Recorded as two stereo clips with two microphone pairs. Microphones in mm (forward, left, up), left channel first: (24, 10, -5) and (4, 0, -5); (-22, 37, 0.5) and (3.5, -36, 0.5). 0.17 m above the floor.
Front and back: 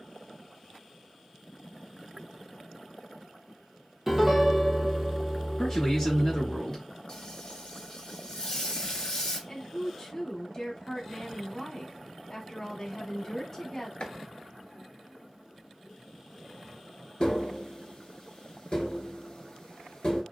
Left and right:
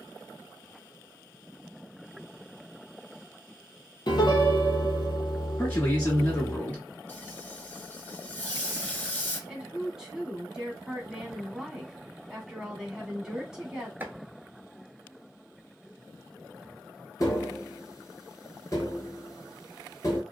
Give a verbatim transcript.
Hercules in the Netherworld. And who, too, dare part man and wife, after all they have endured together?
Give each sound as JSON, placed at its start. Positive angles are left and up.
{"t": 4.1, "sound": "a piano", "azimuth_deg": 135, "distance_m": 0.8}
{"t": 5.6, "sound": "a man speaking", "azimuth_deg": 70, "distance_m": 1.5}
{"t": 7.1, "sound": "frying", "azimuth_deg": 50, "distance_m": 2.0}
{"t": 9.5, "sound": "a woman speaking", "azimuth_deg": 0, "distance_m": 1.0}
{"t": 14.0, "sound": "chopping", "azimuth_deg": -5, "distance_m": 0.6}
{"t": 17.2, "sound": "tapping", "azimuth_deg": 70, "distance_m": 0.9}